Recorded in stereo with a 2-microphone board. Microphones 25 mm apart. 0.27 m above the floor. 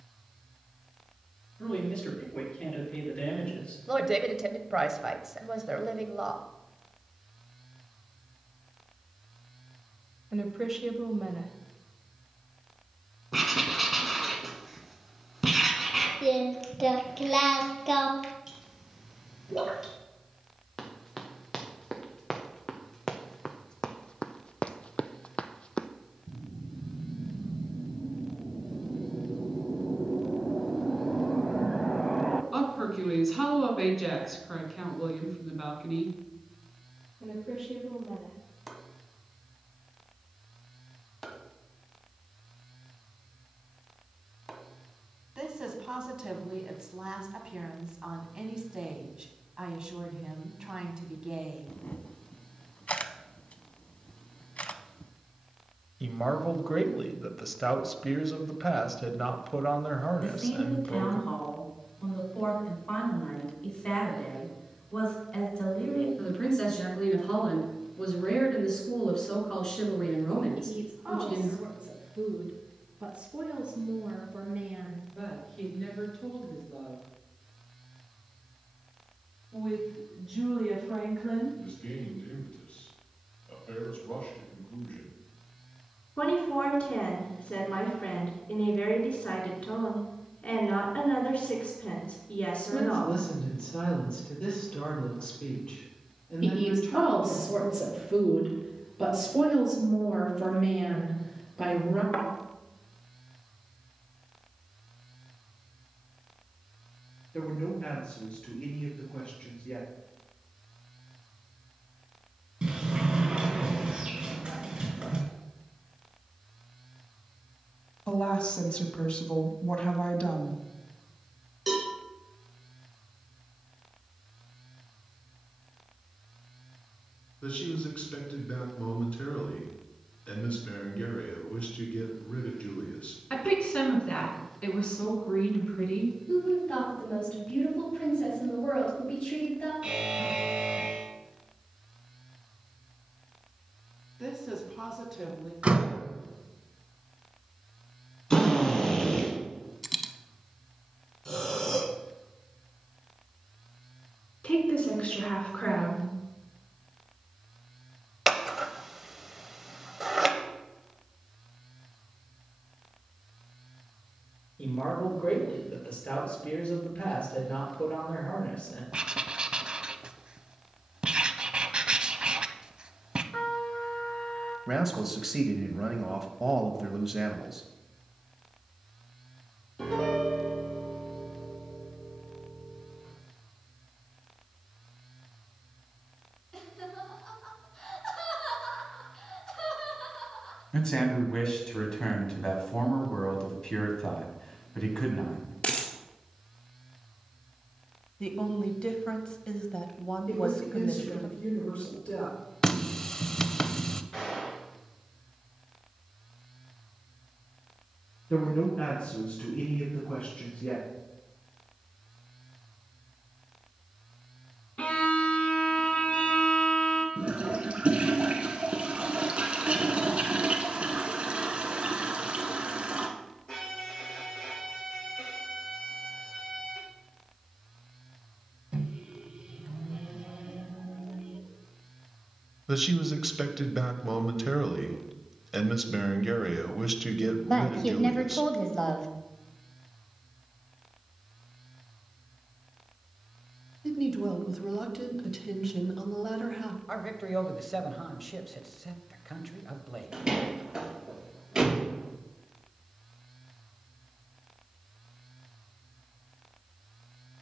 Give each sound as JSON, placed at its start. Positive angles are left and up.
{"t": 1.6, "sound": "a man speaking", "side_deg": 50, "distance_m": 5.0}
{"t": 3.9, "sound": "a woman speaking", "side_deg": -20, "distance_m": 1.0}
{"t": 10.3, "sound": "a woman speaking", "side_deg": -15, "distance_m": 0.9}
{"t": 13.3, "sound": "writing", "side_deg": -5, "distance_m": 1.9}
{"t": 16.2, "sound": "singing", "side_deg": 0, "distance_m": 1.5}
{"t": 18.5, "sound": "a pop", "side_deg": -10, "distance_m": 4.0}
{"t": 20.8, "sound": "running footsteps", "side_deg": 15, "distance_m": 2.5}
{"t": 26.3, "sound": "a whoosh", "side_deg": 5, "distance_m": 0.5}
{"t": 32.5, "sound": "a woman speaking", "side_deg": 0, "distance_m": 2.5}
{"t": 37.2, "sound": "a woman speaking", "side_deg": -10, "distance_m": 5.5}
{"t": 38.7, "sound": "chopping", "side_deg": 5, "distance_m": 1.7}
{"t": 45.4, "sound": "a woman speaking", "side_deg": -40, "distance_m": 2.0}
{"t": 51.7, "sound": "a camera shutter", "side_deg": 70, "distance_m": 0.6}
{"t": 56.0, "sound": "a man speaking", "side_deg": 0, "distance_m": 0.9}
{"t": 60.2, "sound": "a woman speaking", "side_deg": 50, "distance_m": 2.5}
{"t": 66.2, "sound": "a woman speaking", "side_deg": 25, "distance_m": 3.5}
{"t": 70.5, "sound": "a woman speaking", "side_deg": -60, "distance_m": 2.0}
{"t": 75.1, "sound": "a woman speaking", "side_deg": 20, "distance_m": 4.0}
{"t": 79.5, "sound": "a woman speaking", "side_deg": -10, "distance_m": 5.0}
{"t": 81.6, "sound": "a man speaking", "side_deg": 70, "distance_m": 4.5}
{"t": 86.2, "sound": "a woman speaking", "side_deg": 70, "distance_m": 3.5}
{"t": 92.7, "sound": "a woman speaking", "side_deg": 45, "distance_m": 5.5}
{"t": 96.4, "sound": "a woman speaking", "side_deg": -5, "distance_m": 6.0}
{"t": 102.1, "sound": "a thud", "side_deg": 80, "distance_m": 1.4}
{"t": 107.3, "sound": "a man speaking", "side_deg": 55, "distance_m": 4.5}
{"t": 112.6, "sound": "a sliding door", "side_deg": -40, "distance_m": 4.0}
{"t": 118.1, "sound": "a woman speaking", "side_deg": 50, "distance_m": 1.7}
{"t": 121.7, "sound": "a cowbell", "side_deg": 0, "distance_m": 3.5}
{"t": 127.4, "sound": "a man speaking", "side_deg": 65, "distance_m": 3.5}
{"t": 133.3, "sound": "a woman speaking", "side_deg": 55, "distance_m": 3.5}
{"t": 136.3, "sound": "a woman speaking", "side_deg": 50, "distance_m": 5.5}
{"t": 139.8, "sound": "a buzzer", "side_deg": -50, "distance_m": 3.5}
{"t": 144.2, "sound": "a woman speaking", "side_deg": -15, "distance_m": 3.5}
{"t": 145.6, "sound": "a door slam", "side_deg": -55, "distance_m": 2.5}
{"t": 148.3, "sound": "a drill", "side_deg": 30, "distance_m": 3.0}
{"t": 149.8, "sound": "a dropped coin", "side_deg": 0, "distance_m": 0.6}
{"t": 151.2, "sound": "breathing", "side_deg": 25, "distance_m": 2.5}
{"t": 154.4, "sound": "a woman speaking", "side_deg": 65, "distance_m": 3.5}
{"t": 158.3, "sound": "scissors", "side_deg": -15, "distance_m": 0.9}
{"t": 164.6, "sound": "a man speaking", "side_deg": 70, "distance_m": 4.0}
{"t": 168.9, "sound": "writing", "side_deg": -45, "distance_m": 0.5}
{"t": 173.3, "sound": "a trumpet", "side_deg": 45, "distance_m": 1.2}
{"t": 174.7, "sound": "a man speaking", "side_deg": -15, "distance_m": 1.0}
{"t": 179.8, "sound": "a piano", "side_deg": 25, "distance_m": 4.0}
{"t": 186.5, "sound": "laughter", "side_deg": 20, "distance_m": 2.5}
{"t": 190.7, "sound": "a man speaking", "side_deg": 30, "distance_m": 2.5}
{"t": 195.6, "sound": "a dropped coin", "side_deg": 60, "distance_m": 1.6}
{"t": 198.2, "sound": "a woman speaking", "side_deg": 40, "distance_m": 1.2}
{"t": 200.3, "sound": "a woman speaking", "side_deg": 70, "distance_m": 3.5}
{"t": 202.6, "sound": "a running tap", "side_deg": 20, "distance_m": 0.6}
{"t": 204.1, "sound": "a gunshot", "side_deg": 25, "distance_m": 6.0}
{"t": 208.3, "sound": "a man speaking", "side_deg": 55, "distance_m": 2.5}
{"t": 214.8, "sound": "a violin", "side_deg": 65, "distance_m": 1.4}
{"t": 217.2, "sound": "a toilet flushing", "side_deg": -60, "distance_m": 1.3}
{"t": 223.5, "sound": "a violin", "side_deg": 30, "distance_m": 4.0}
{"t": 228.7, "sound": "a microwave", "side_deg": -45, "distance_m": 1.0}
{"t": 232.7, "sound": "a man speaking", "side_deg": -10, "distance_m": 0.9}
{"t": 237.5, "sound": "a woman speaking", "side_deg": 20, "distance_m": 1.2}
{"t": 243.8, "sound": "a woman speaking", "side_deg": -10, "distance_m": 1.2}
{"t": 246.9, "sound": "a man speaking", "side_deg": 0, "distance_m": 1.0}
{"t": 250.1, "sound": "a door slam", "side_deg": -25, "distance_m": 4.0}